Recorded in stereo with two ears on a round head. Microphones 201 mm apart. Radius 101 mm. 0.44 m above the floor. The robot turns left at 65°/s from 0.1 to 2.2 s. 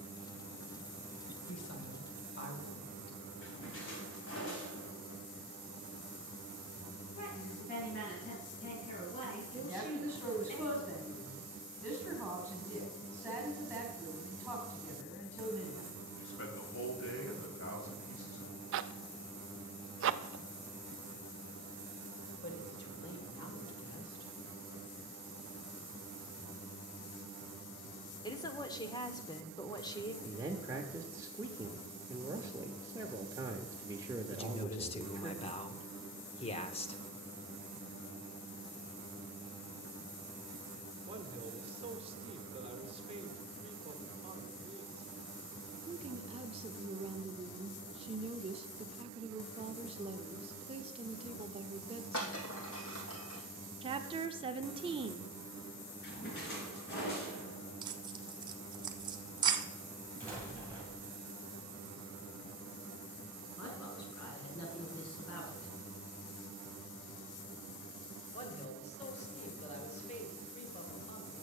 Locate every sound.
1.5 s a woman speaking: 105° left, 2.5 m; by 3.2 s 60° left, 2.5 m
3.4 s a splash: 60° left (ahead or behind), 3 m
7.2 s a woman speaking: 35° left (ahead or behind), 3.5 m
9.6 s a woman speaking: 5° left (ahead or behind), 3.5 m
16.2 s a man speaking: 60° left (ahead or behind), 3 m
18.7 s a zipper: 60° right (ahead or behind), 0.5 m
22.4 s a woman speaking: 50° left (ahead or behind), 2.0 m
28.2 s a woman speaking: 20° left (ahead or behind), 0.8 m
30.2 s a man speaking: 15° right (ahead or behind), 0.8 m
34.3 s a man speaking: 25° left (ahead or behind), 0.8 m
41.0 s a man speaking: 25° right (ahead or behind), 1.1 m
45.9 s a woman speaking: 25° right (ahead or behind), 0.8 m
52.1 s breaking glass: 65° left (ahead or behind), 2.5 m
53.8 s a woman speaking: 25° right (ahead or behind), 0.7 m
56.0 s a splash: 50° left (ahead or behind), 2.5 m
57.8 s tearing paper: 20° right (ahead or behind), 1.0 m
60.2 s an explosion: 5° left (ahead or behind), 3 m
63.6 s a man speaking: 75° left (ahead or behind), 4.5 m
68.3 s a man speaking: 30° left (ahead or behind), 2 m